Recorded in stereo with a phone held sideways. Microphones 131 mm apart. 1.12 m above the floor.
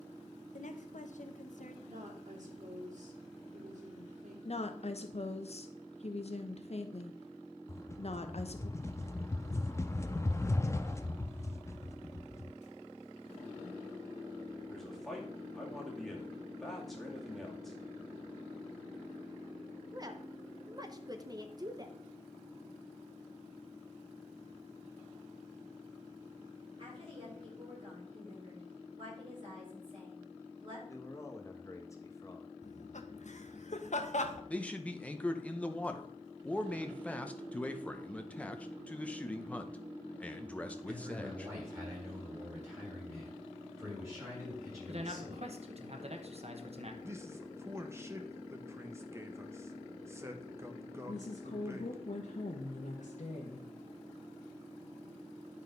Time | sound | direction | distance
0.5 | a woman speaking | 75° left (ahead or behind) | 0.9 m
1.9 | a woman speaking | 70° right (ahead or behind) | 2.5 m
4.5 | a woman speaking | 55° left (ahead or behind) | 0.9 m
7.7 | a rattle | 20° left (ahead or behind) | 0.5 m
14.7 | a man speaking | centre (ahead or behind) | 2.5 m
19.9 | a woman speaking | 30° right (ahead or behind) | 0.6 m
26.8 | a woman speaking | 40° right (ahead or behind) | 6 m
30.9 | a man speaking | 25° left (ahead or behind) | 1.3 m
32.6 | laughter | 65° left (ahead or behind) | 1.1 m
34.5 | a man speaking | 10° left (ahead or behind) | 0.7 m
40.9 | a man speaking | 20° right (ahead or behind) | 5.5 m
44.9 | a man speaking | 55° right (ahead or behind) | 1.1 m
47.0 | a man speaking | 20° right (ahead or behind) | 1.2 m
51.1 | a woman speaking | 70° left (ahead or behind) | 1.2 m